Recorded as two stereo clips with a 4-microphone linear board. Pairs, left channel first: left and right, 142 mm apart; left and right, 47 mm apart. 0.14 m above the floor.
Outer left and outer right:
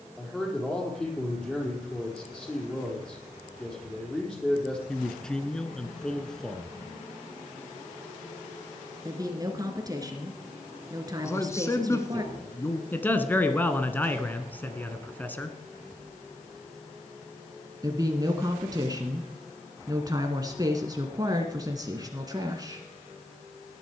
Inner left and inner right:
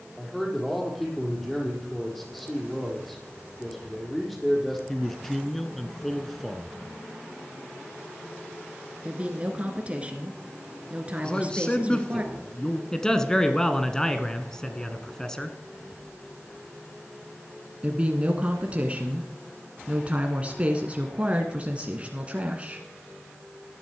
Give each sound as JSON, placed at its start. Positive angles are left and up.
{"t": 0.2, "sound": "a man speaking", "side_deg": 5, "distance_m": 5.0}
{"t": 4.9, "sound": "a man speaking", "side_deg": 5, "distance_m": 1.3}
{"t": 9.1, "sound": "a woman speaking", "side_deg": -25, "distance_m": 2.0}
{"t": 11.2, "sound": "a man speaking", "side_deg": 20, "distance_m": 1.2}
{"t": 12.9, "sound": "a man speaking", "side_deg": 15, "distance_m": 1.2}
{"t": 17.8, "sound": "a woman speaking", "side_deg": -25, "distance_m": 1.4}